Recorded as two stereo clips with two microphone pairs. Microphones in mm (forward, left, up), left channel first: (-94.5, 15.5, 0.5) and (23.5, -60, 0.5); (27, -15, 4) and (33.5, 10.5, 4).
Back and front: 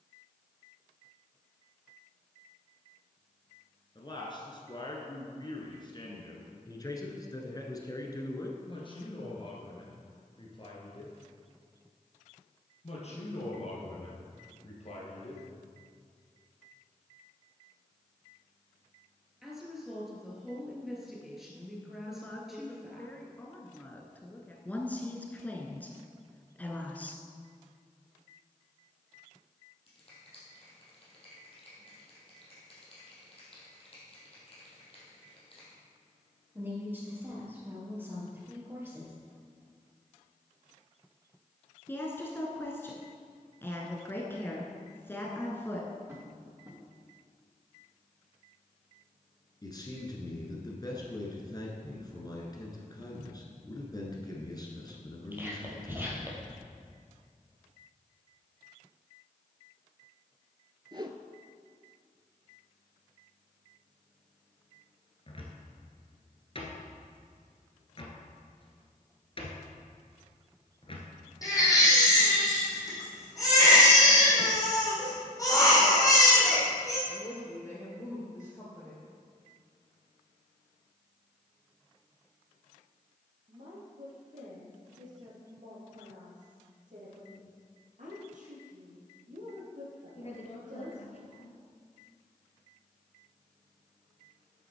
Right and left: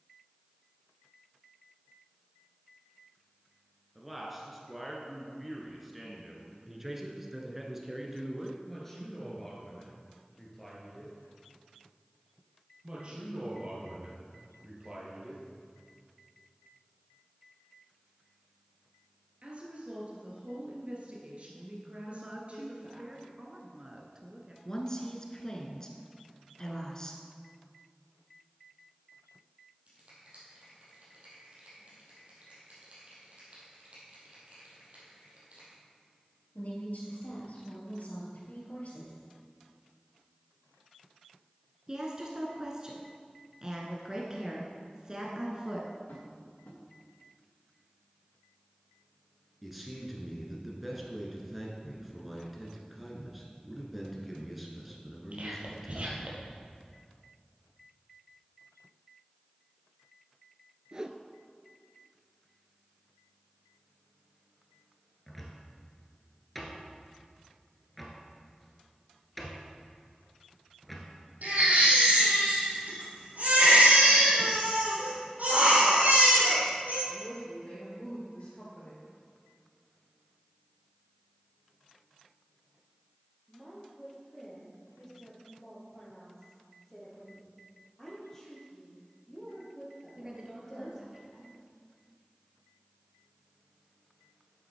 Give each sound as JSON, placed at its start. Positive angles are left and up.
{"t": 4.0, "sound": "a man speaking", "azimuth_deg": 155, "distance_m": 1.6}
{"t": 6.7, "sound": "a man speaking", "azimuth_deg": 135, "distance_m": 1.2}
{"t": 8.7, "sound": "a man speaking", "azimuth_deg": 175, "distance_m": 2.5}
{"t": 12.8, "sound": "a man speaking", "azimuth_deg": 120, "distance_m": 3.0}
{"t": 19.4, "sound": "a woman speaking", "azimuth_deg": 55, "distance_m": 2.0}
{"t": 22.1, "sound": "a woman speaking", "azimuth_deg": 85, "distance_m": 1.2}
{"t": 24.6, "sound": "a woman speaking", "azimuth_deg": -150, "distance_m": 1.1}
{"t": 29.9, "sound": "a finger snap", "azimuth_deg": 105, "distance_m": 3.5}
{"t": 36.5, "sound": "a woman speaking", "azimuth_deg": -105, "distance_m": 2.5}
{"t": 41.9, "sound": "a woman speaking", "azimuth_deg": 95, "distance_m": 1.1}
{"t": 46.1, "sound": "tapping", "azimuth_deg": -105, "distance_m": 3.0}
{"t": 49.6, "sound": "a man speaking", "azimuth_deg": 155, "distance_m": 1.6}
{"t": 55.3, "sound": "whispering", "azimuth_deg": 40, "distance_m": 2.5}
{"t": 60.9, "sound": "a whoosh", "azimuth_deg": 15, "distance_m": 0.5}
{"t": 65.3, "sound": "a cupboard door", "azimuth_deg": 165, "distance_m": 1.4}
{"t": 71.4, "sound": "a baby crying", "azimuth_deg": 85, "distance_m": 3.5}
{"t": 77.1, "sound": "a woman speaking", "azimuth_deg": -155, "distance_m": 2.5}
{"t": 83.5, "sound": "a woman speaking", "azimuth_deg": -35, "distance_m": 3.5}
{"t": 90.2, "sound": "a woman speaking", "azimuth_deg": 125, "distance_m": 1.9}